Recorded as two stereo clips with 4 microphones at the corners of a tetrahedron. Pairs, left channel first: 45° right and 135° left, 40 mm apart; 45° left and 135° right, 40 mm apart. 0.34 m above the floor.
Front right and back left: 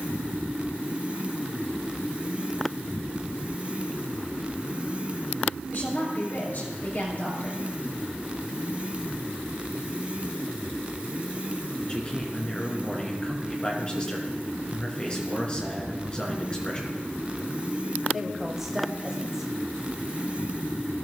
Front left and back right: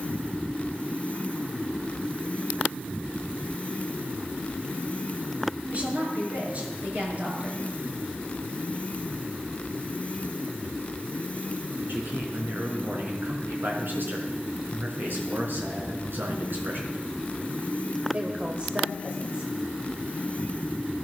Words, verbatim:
"We shall not be rich," began the doctor. She came in the early morning accompanied by her sister, and her face wore a sad and resigned expression. They were called stud peasants.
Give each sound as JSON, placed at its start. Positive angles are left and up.
{"t": 5.7, "sound": "a woman speaking", "azimuth_deg": -85, "distance_m": 5.5}
{"t": 11.9, "sound": "a man speaking", "azimuth_deg": -110, "distance_m": 4.0}
{"t": 18.1, "sound": "a woman speaking", "azimuth_deg": -150, "distance_m": 1.3}